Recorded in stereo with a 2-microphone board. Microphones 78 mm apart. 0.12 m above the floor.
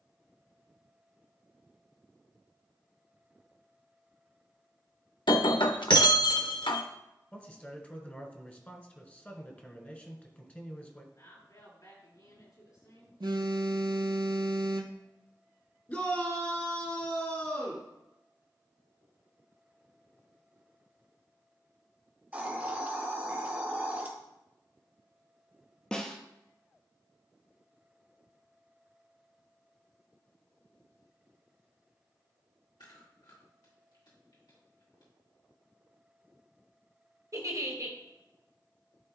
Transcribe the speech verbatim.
Once he started toward the north in response to a sudden determination to continue his way. I fell back again into the same. Goal!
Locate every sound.
5.3 s breaking glass: 75° left (ahead or behind), 0.9 m
7.3 s a man speaking: 20° left (ahead or behind), 1.2 m
11.1 s a woman speaking: 55° left (ahead or behind), 2.5 m
13.2 s a phone buzzing: 70° right (ahead or behind), 0.6 m
15.9 s a shout: 25° left (ahead or behind), 1.9 m
22.3 s a hiss: 15° right (ahead or behind), 1.3 m
25.9 s a snare drum: 10° left (ahead or behind), 0.9 m
32.8 s chewing: 70° left (ahead or behind), 3.5 m
37.3 s a giggle: 50° right (ahead or behind), 1.3 m